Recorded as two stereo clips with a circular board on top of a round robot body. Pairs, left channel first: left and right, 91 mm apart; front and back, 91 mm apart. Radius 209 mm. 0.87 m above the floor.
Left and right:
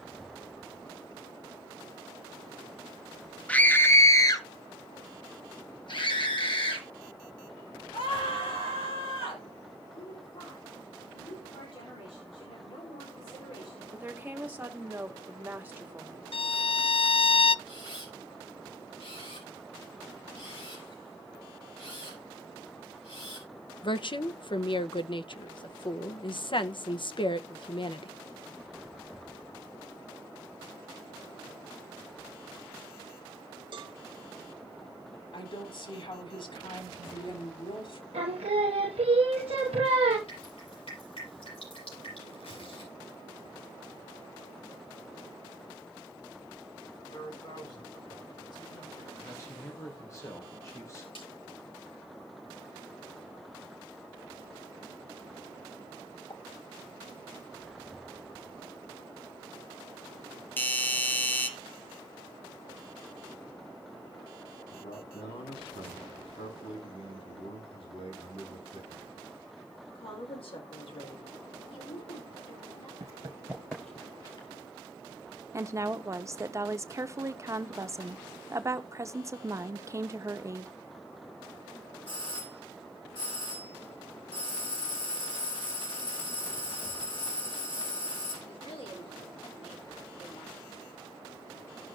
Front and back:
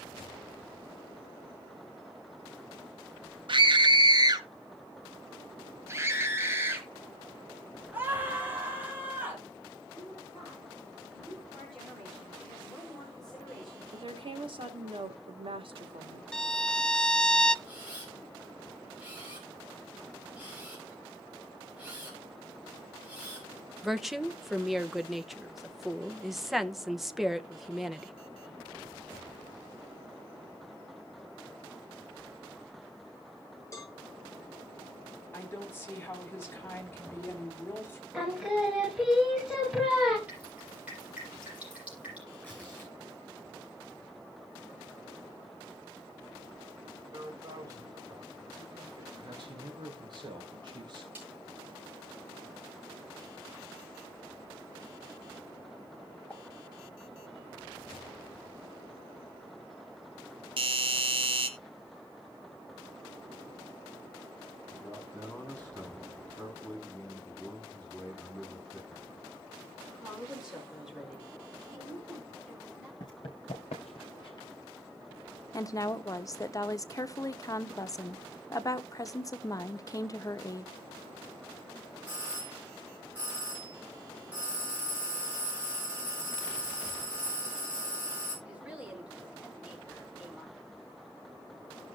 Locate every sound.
3.5 s a scream: 165° left, 1.4 m; by 9.4 s 105° left, 6 m
9.9 s a woman speaking: 85° left, 4.5 m
13.9 s a woman speaking: 160° right, 2.5 m
16.3 s a violin: 80° left, 0.5 m
17.6 s a camera shutter: 105° left, 6.5 m
23.8 s a woman speaking: 90° left, 0.9 m
33.7 s a cowbell: 55° right, 0.8 m
35.3 s a woman speaking: 65° left, 3 m
38.1 s singing: 90° right, 0.9 m
40.3 s dripping: 105° left, 9 m
42.3 s tearing paper: 75° left, 7 m
47.1 s a man speaking: 130° left, 6 m
49.1 s a man speaking: 145° left, 3 m
51.1 s a snare drum: 110° left, 8.5 m
56.3 s a pop: 70° left, 1.3 m
60.6 s a doorbell: 160° left, 1.9 m
64.7 s a man speaking: 75° left, 10 m
70.0 s a woman speaking: 95° left, 3 m
71.7 s a woman speaking: 90° left, 8 m
73.0 s running footsteps: 45° right, 1.4 m; by 74.5 s 50° left, 1.5 m
75.5 s a woman speaking: 40° right, 1.1 m
82.1 s a doorbell: 105° left, 7.5 m
88.5 s a woman speaking: 100° left, 3 m